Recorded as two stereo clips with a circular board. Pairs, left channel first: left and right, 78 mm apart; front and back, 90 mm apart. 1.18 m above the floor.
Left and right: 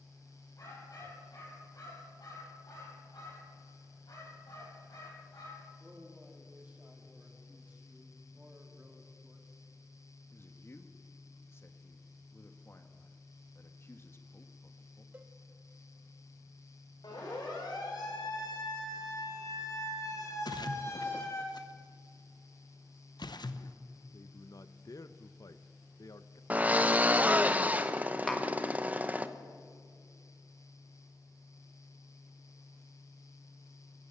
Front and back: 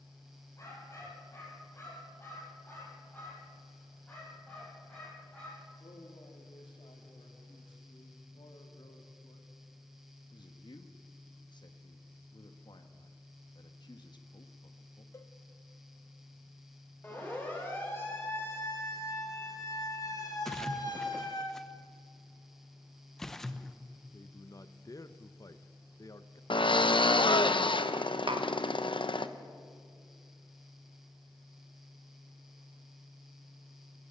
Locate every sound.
0.6 s a dog barking: 50° left, 10 m; by 5.7 s 80° left, 12.5 m
5.8 s a man speaking: 20° right, 3 m
10.3 s a man speaking: 30° left, 1.4 m
15.1 s a cowbell: 35° right, 0.8 m
17.0 s a siren: 65° left, 5.5 m; by 21.4 s 35° left, 3 m
20.4 s a splash: 85° left, 0.9 m
24.1 s a man speaking: 45° left, 0.7 m
26.5 s a drill: 20° right, 0.9 m
28.3 s tapping: 175° left, 1.8 m